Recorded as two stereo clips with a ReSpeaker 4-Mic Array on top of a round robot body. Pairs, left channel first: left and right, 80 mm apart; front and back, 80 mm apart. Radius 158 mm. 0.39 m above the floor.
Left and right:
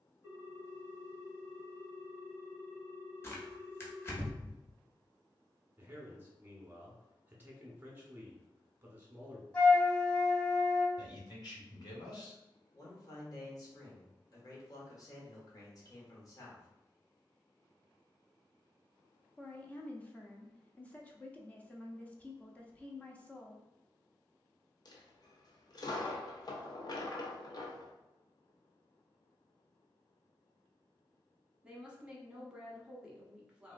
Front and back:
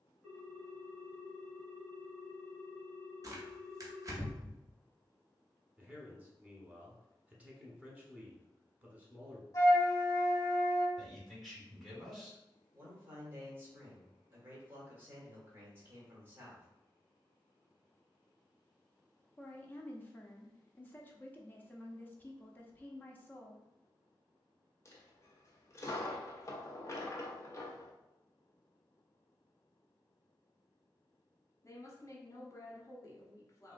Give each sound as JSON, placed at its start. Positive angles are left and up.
{"t": 0.2, "sound": "a ringtone", "azimuth_deg": 100, "distance_m": 1.1}
{"t": 3.2, "sound": "tearing paper", "azimuth_deg": 145, "distance_m": 1.1}
{"t": 5.8, "sound": "a man speaking", "azimuth_deg": -125, "distance_m": 1.2}
{"t": 9.5, "sound": "a flute", "azimuth_deg": 25, "distance_m": 1.7}
{"t": 11.0, "sound": "a man speaking", "azimuth_deg": 90, "distance_m": 2.0}
{"t": 12.7, "sound": "a man speaking", "azimuth_deg": 120, "distance_m": 1.6}
{"t": 19.4, "sound": "a woman speaking", "azimuth_deg": 40, "distance_m": 0.8}
{"t": 24.9, "sound": "a dropped coin", "azimuth_deg": 55, "distance_m": 0.7}
{"t": 31.6, "sound": "a woman speaking", "azimuth_deg": -15, "distance_m": 1.1}